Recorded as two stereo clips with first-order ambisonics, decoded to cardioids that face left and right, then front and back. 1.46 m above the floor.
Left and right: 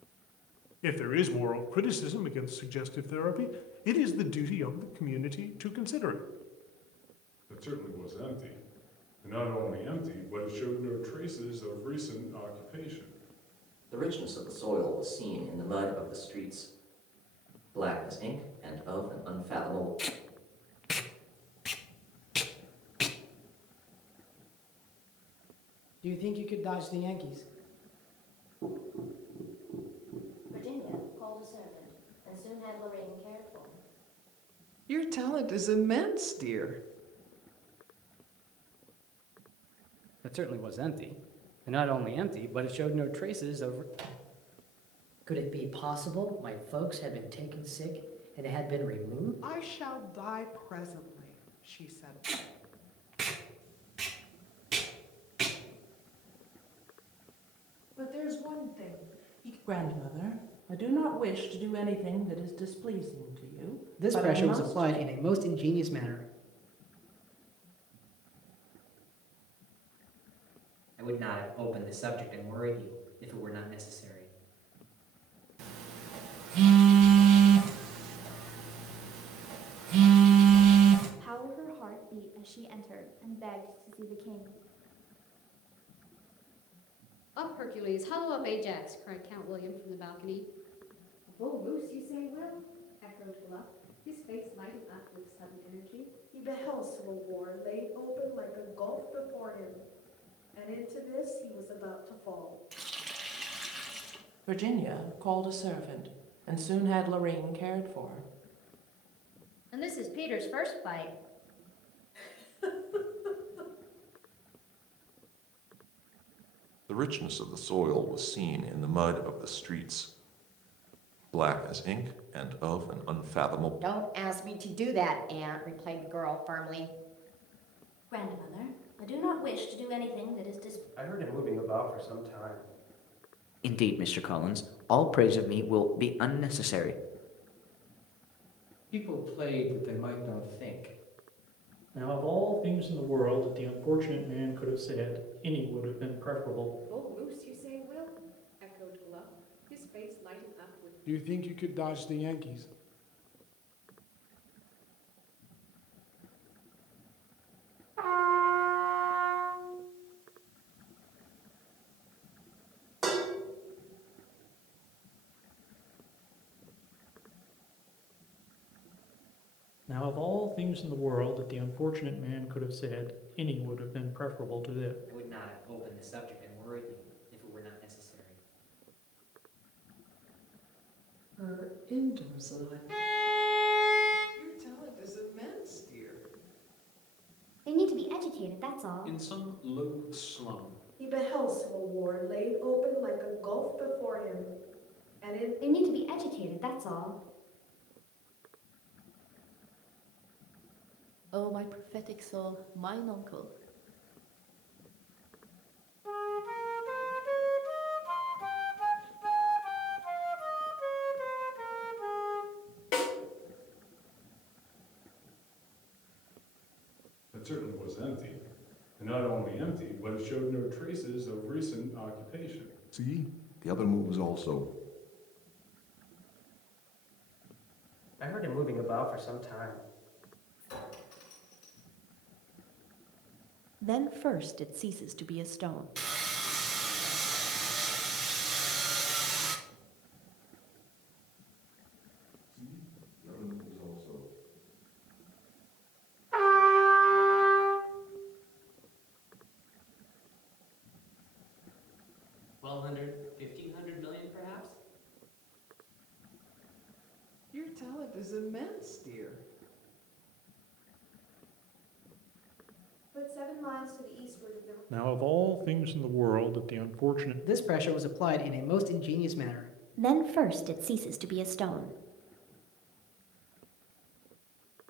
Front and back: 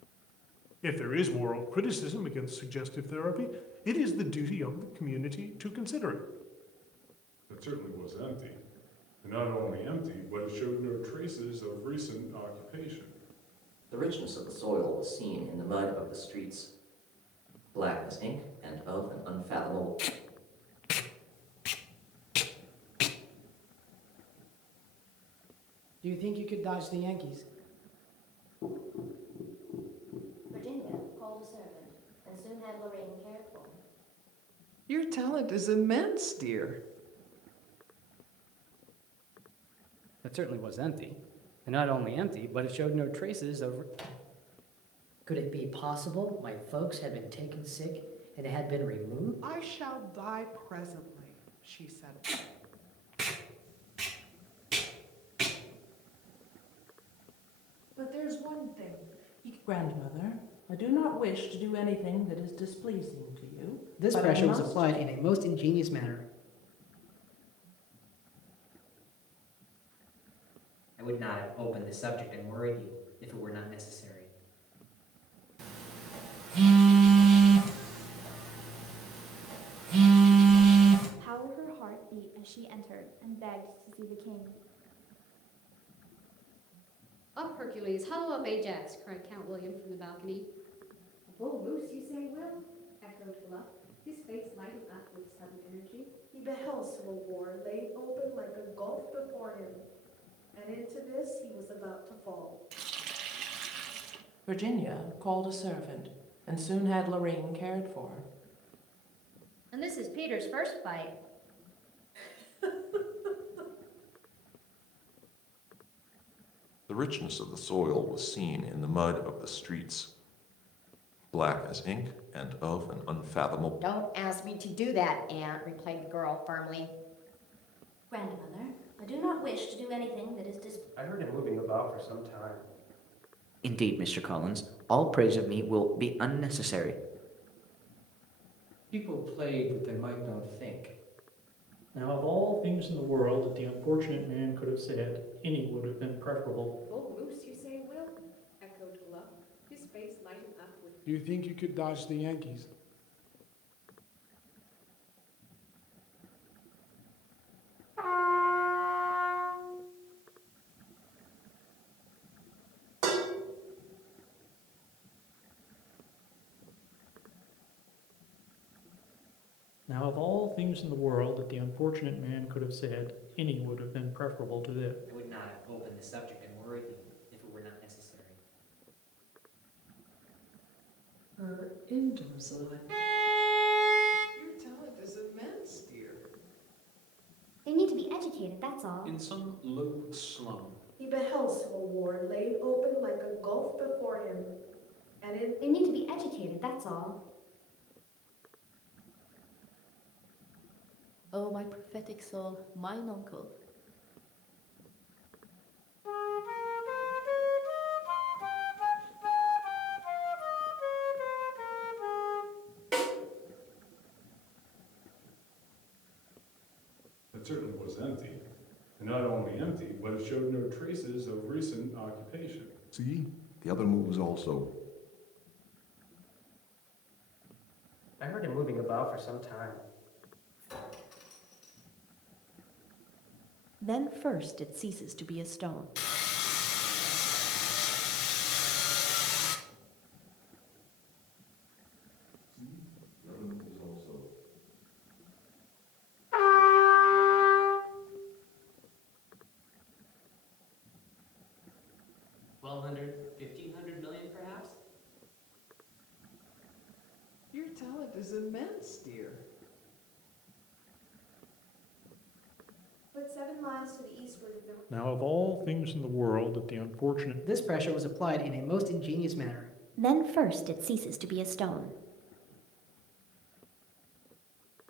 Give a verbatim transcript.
If there is moral criticism against suggestive therapy, it is the duty of the community to consider it. It certainly was empty. And not only empty, but it showed no traces of recent occupation. The richness of the soil was seen in the mud of the streets, black as ink and of an unfathomable... Do you think you could dodge the Yankees? Virginia called a servant and soon had Lorraine cared for. Your talent is immense, dear. It certainly was empty. And not only empty, but it showed no traces of... Could it be possible my folks had been taken sick and had been removed? I shall die presently, she said. But there's one thing. Grandmother, I do not wish to do anything that is displeasing to you. This pressure was applied in a most ingenious manner. I would not have opened the subject and worried you if it were not necessary. How her heart beat as she entered and begged to see the king. Up, Hercules, huddle up, Ajax, cried Count William from the balcony. A bull moose, you say, Will? Echoed Bluff, his face lighting up with sudden energy. He beheld civil war laid open like a gulf before him, and into this he was about to fall. Virginia called a servant, and soon had Lorraine cared for. And this is Peter's first fight. The richness of the soil was seen in the mud of the streets, black as ink and of an unfathomable... Don't ask me to do that, Aunt, replied the girl firmly. Grandmother, I do not wish to do anything that is dis... I heard him moving about for some time. Indeed, Mister Collins, all praise of me will be unnecessary. People played that they might not think. Now, of all things in the world that the unfortunate man could have said, any would have been preferable. Bull moose, you say, Will? Echoed Gluck, his face lighting up with... Do you think you could dodge the Yankees? Now, of all things in the world that the unfortunate man could have said, any would have been preferable to this. I would not have opened the subject and worried you if it were not necessary. Her indorsal. Your talent is immense, dear. They need to be educated, that's all. In some low slum. He beheld civil war laid open like a gulf before him, and it... They need to be educated, that's all. Oh, my prophetic soul, mine uncle. It certainly was empty. And not only empty, but it showed no traces of recent occupation. See? The other moves also. I heard him moving about for some time. Then first it ceases to be a stone. Twelve hundred, fifteen hundred million, perhaps? Your talent is immense, dear. Seven miles to the eastward of the... Now, of all things in the world that the unfortunate... This pressure was applied in a most ingenious manner. Then first it ceases to be a stone.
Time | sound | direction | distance
0.8 | a man speaking | 75° left | 0.8 m
7.5 | a man speaking | 175° left | 2.5 m
13.9 | a man speaking | 160° right | 4 m
20.0 | tape being pulled | 15° left | 0.5 m
26.0 | a man speaking | 135° left | 0.8 m
28.6 | tapping | 45° right | 1.3 m
30.5 | a woman speaking | 110° left | 4.5 m
34.9 | a woman speaking | 140° right | 0.6 m
40.2 | a man speaking | 140° right | 0.6 m
43.9 | a microwave | 100° right | 1.0 m
45.3 | a man speaking | 135° right | 1.2 m
49.4 | a woman speaking | 135° left | 1.1 m
52.2 | tape being pulled | 135° right | 1.2 m
58.0 | a woman speaking | 170° left | 3 m
59.7 | a woman speaking | 25° right | 0.7 m
64.0 | a man speaking | 20° right | 0.9 m
71.0 | a man speaking | 60° right | 1.9 m
75.6 | a phone buzzing | 125° right | 1.3 m
81.2 | a woman speaking | 165° right | 0.8 m
87.4 | a woman speaking | 100° left | 1.1 m
91.3 | a woman speaking | 85° left | 2 m
96.3 | a woman speaking | 120° left | 3.5 m
102.7 | a running tap | 170° right | 0.7 m
104.5 | a woman speaking | 105° right | 1.1 m
109.7 | a woman speaking | 130° left | 1.1 m
112.2 | a giggle | 160° left | 1.4 m
116.9 | a man speaking | 60° right | 0.7 m
123.8 | a woman speaking | 35° right | 1.1 m
128.1 | a woman speaking | 105° left | 2.5 m
131.0 | a man speaking | 175° right | 3.5 m
133.6 | a man speaking | 110° left | 0.7 m
138.9 | a man speaking | 120° left | 2.5 m
141.9 | a man speaking | 160° right | 2.5 m
146.8 | a woman speaking | 65° right | 1.9 m
151.1 | a man speaking | 40° left | 0.8 m
158.0 | a trumpet | 95° right | 0.9 m
163.0 | dishes clattering | 165° right | 1.3 m
169.9 | a man speaking | 20° left | 0.6 m
175.1 | a man speaking | 160° right | 3.5 m
181.4 | a woman speaking | 155° right | 2 m
182.9 | a violin | 175° left | 1.6 m
184.4 | a woman speaking | 175° left | 3.5 m
187.7 | a woman speaking | 145° right | 1.3 m
189.1 | a man speaking | 140° left | 1.5 m
191.0 | a woman speaking | 155° right | 4 m
195.6 | a woman speaking | 45° left | 1.7 m
201.3 | a woman speaking | 85° right | 0.6 m
206.1 | a flute | straight ahead | 0.7 m
212.9 | a snare drum | 110° left | 3 m
217.3 | a man speaking | 175° left | 3 m
222.9 | a man speaking | 40° left | 0.8 m
228.2 | a man speaking | 35° left | 1.6 m
230.6 | a clink | 75° left | 3 m
233.8 | a woman speaking | 105° right | 0.6 m
236.0 | sawing | 20° right | 0.8 m
242.5 | a man speaking | 135° left | 3.5 m
246.3 | a trumpet | 15° right | 0.7 m
252.6 | a man speaking | 85° left | 4 m
257.5 | a woman speaking | 15° right | 0.7 m
263.1 | a woman speaking | 165° right | 3.5 m
264.9 | a man speaking | 75° right | 0.6 m
267.4 | a man speaking | 85° left | 0.8 m
270.0 | a woman speaking | 135° right | 0.7 m